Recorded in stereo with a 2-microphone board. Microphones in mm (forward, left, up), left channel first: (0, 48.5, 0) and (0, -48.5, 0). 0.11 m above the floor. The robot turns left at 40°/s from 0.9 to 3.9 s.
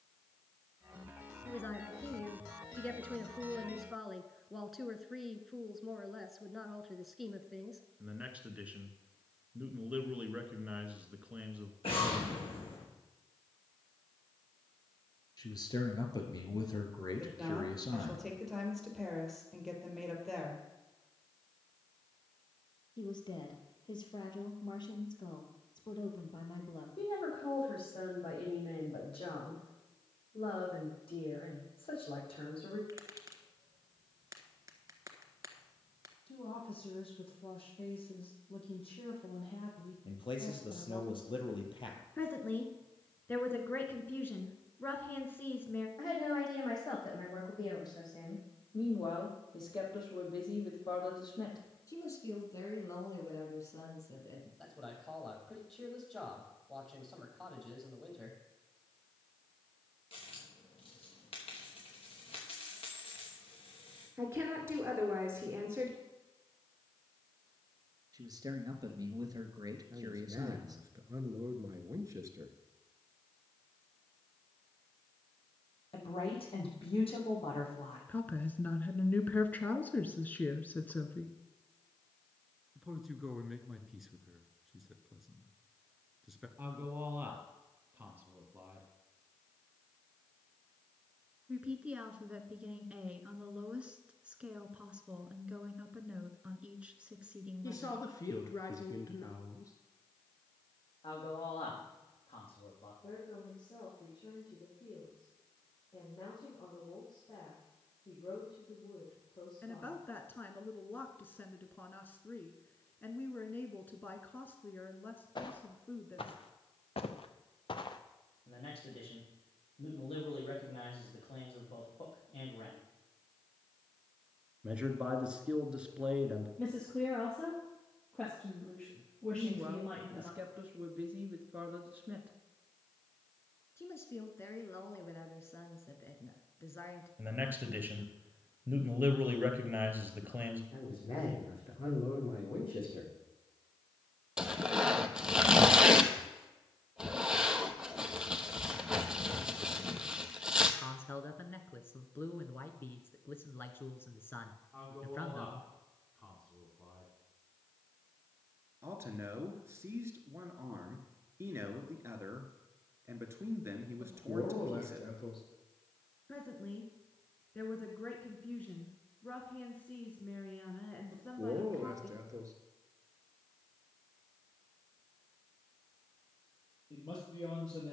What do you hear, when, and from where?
1.4 s a woman speaking: 25° left (ahead or behind), 1.1 m; by 7.8 s centre (ahead or behind), 1.1 m
8.0 s a man speaking: 15° right (ahead or behind), 1.4 m
11.8 s an explosion: 70° left (ahead or behind), 4 m
15.4 s a man speaking: 45° left (ahead or behind), 2.5 m
17.2 s a woman speaking: centre (ahead or behind), 3.5 m
23.0 s a woman speaking: 50° left (ahead or behind), 2.5 m
27.0 s a woman speaking: 70° left (ahead or behind), 6 m
32.9 s tapping: 35° right (ahead or behind), 1.4 m
36.3 s a woman speaking: 70° left (ahead or behind), 4 m
40.0 s a man speaking: 60° left (ahead or behind), 2.5 m
42.2 s a woman speaking: 20° left (ahead or behind), 1.6 m
46.0 s a woman speaking: 45° left (ahead or behind), 5 m
48.7 s a woman speaking: 45° left (ahead or behind), 4 m
51.9 s a woman speaking: 35° left (ahead or behind), 3.5 m
54.6 s a man speaking: 5° left (ahead or behind), 4.5 m
60.1 s a dropped coin: 70° left (ahead or behind), 4 m
64.2 s a woman speaking: 25° right (ahead or behind), 2 m
68.1 s a man speaking: 45° right (ahead or behind), 1.5 m
69.9 s a man speaking: 35° right (ahead or behind), 1.3 m
75.9 s a woman speaking: 75° left (ahead or behind), 4 m
78.1 s a woman speaking: 20° left (ahead or behind), 1.1 m
82.8 s a man speaking: centre (ahead or behind), 1.2 m
86.6 s a man speaking: 20° right (ahead or behind), 2.5 m
91.5 s a woman speaking: 10° right (ahead or behind), 1.1 m
97.6 s a woman speaking: 40° left (ahead or behind), 1.3 m
101.0 s a man speaking: 70° left (ahead or behind), 5.5 m
103.0 s a woman speaking: 55° left (ahead or behind), 5 m
109.6 s a woman speaking: 20° left (ahead or behind), 1.2 m
115.3 s footsteps: 50° left (ahead or behind), 2.5 m; by 118.0 s 45° left (ahead or behind), 1.4 m
118.5 s a man speaking: 75° left (ahead or behind), 5 m
124.6 s a man speaking: 10° right (ahead or behind), 1.6 m
126.6 s a woman speaking: 10° left (ahead or behind), 2.5 m
129.3 s a woman speaking: 15° right (ahead or behind), 1.5 m
133.8 s a woman speaking: 30° left (ahead or behind), 1.3 m
137.2 s a man speaking: 20° right (ahead or behind), 1.7 m
140.7 s a man speaking: 60° left (ahead or behind), 6.5 m
144.4 s tearing paper: 10° right (ahead or behind), 0.9 m
150.8 s a man speaking: 25° left (ahead or behind), 1.1 m
154.7 s a man speaking: 10° left (ahead or behind), 5 m
158.8 s a man speaking: 25° right (ahead or behind), 1.5 m
164.0 s a man speaking: 60° left (ahead or behind), 4 m
166.3 s a woman speaking: 15° left (ahead or behind), 1.6 m
171.1 s a man speaking: 35° right (ahead or behind), 1.9 m
176.9 s a man speaking: 45° left (ahead or behind), 2.5 m